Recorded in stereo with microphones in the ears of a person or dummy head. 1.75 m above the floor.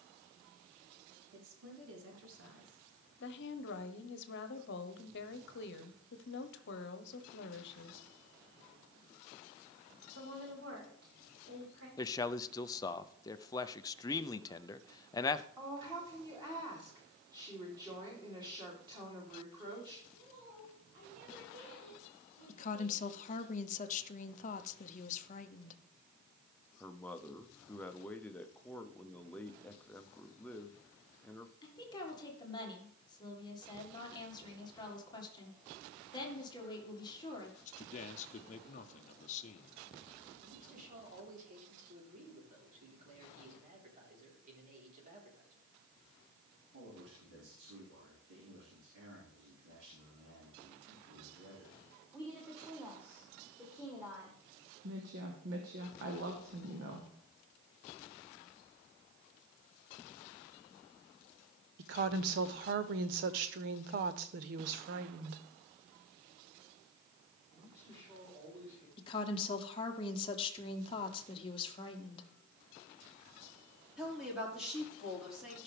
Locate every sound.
1.3 s a woman speaking: 85° right, 3 m
3.2 s a woman speaking: 65° left (ahead or behind), 1.1 m
10.1 s a woman speaking: 55° right (ahead or behind), 6.5 m
12.0 s a man speaking: 20° left (ahead or behind), 0.6 m
15.6 s a woman speaking: 20° right (ahead or behind), 3 m
20.1 s a woman speaking: 65° right (ahead or behind), 2.5 m
22.5 s a woman speaking: 45° left (ahead or behind), 0.8 m
26.8 s a man speaking: 10° left (ahead or behind), 0.6 m
31.6 s a woman speaking: 25° left (ahead or behind), 1.9 m
37.6 s a man speaking: 40° left (ahead or behind), 1.0 m
40.4 s a man speaking: 45° right (ahead or behind), 3.5 m
46.7 s a man speaking: 70° right (ahead or behind), 5 m
52.1 s a woman speaking: 5° right (ahead or behind), 1.9 m
54.8 s a woman speaking: 50° right (ahead or behind), 1.3 m
61.8 s a woman speaking: 50° right (ahead or behind), 0.5 m
67.5 s a man speaking: 35° right (ahead or behind), 5.5 m
69.0 s a woman speaking: 30° left (ahead or behind), 1.4 m
74.0 s a woman speaking: 5° right (ahead or behind), 4.5 m